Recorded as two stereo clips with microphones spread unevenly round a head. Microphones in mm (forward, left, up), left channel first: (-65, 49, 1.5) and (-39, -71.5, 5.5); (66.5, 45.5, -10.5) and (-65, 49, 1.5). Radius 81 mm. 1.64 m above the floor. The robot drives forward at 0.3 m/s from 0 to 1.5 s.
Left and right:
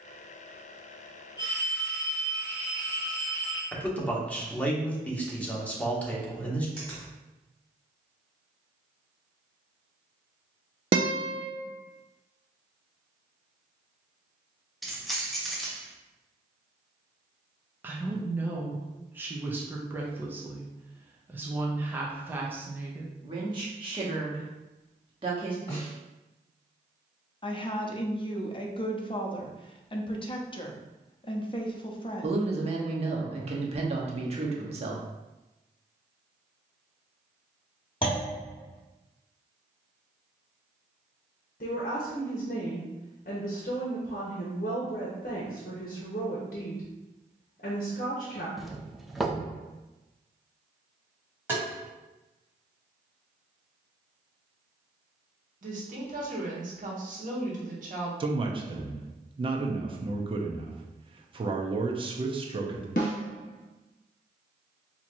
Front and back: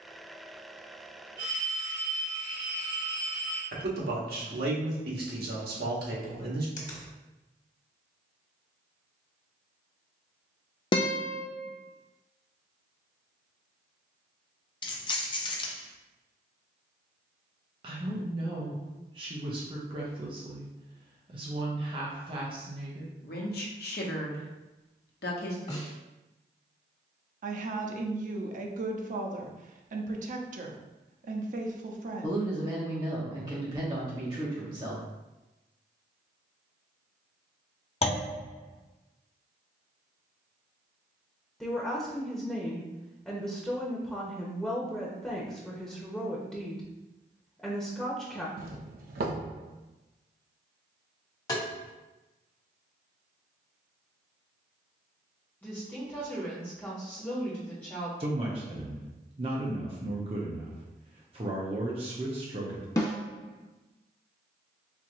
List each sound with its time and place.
1.4 s a phone ringing: 150° left, 1.8 m
3.7 s a man speaking: straight behind, 1.3 m
6.8 s a finger snap: 25° left, 1.3 m
10.9 s a guitar: 55° right, 0.6 m
14.8 s keys jangling: 10° left, 0.5 m
17.8 s a woman speaking: 145° right, 0.7 m
23.2 s a woman speaking: 15° right, 0.8 m
25.7 s a snare drum: 35° left, 1.4 m
27.4 s a woman speaking: 155° left, 0.7 m
32.2 s a man speaking: 115° right, 1.0 m
38.0 s a clunk: 40° left, 1.0 m
41.6 s a woman speaking: 85° left, 0.8 m
48.6 s a doorbell: 165° right, 0.6 m
51.5 s tapping: 35° right, 1.5 m
55.6 s a woman speaking: 85° right, 1.4 m
58.2 s a man speaking: 125° right, 0.8 m
63.0 s a snare drum: 60° left, 1.1 m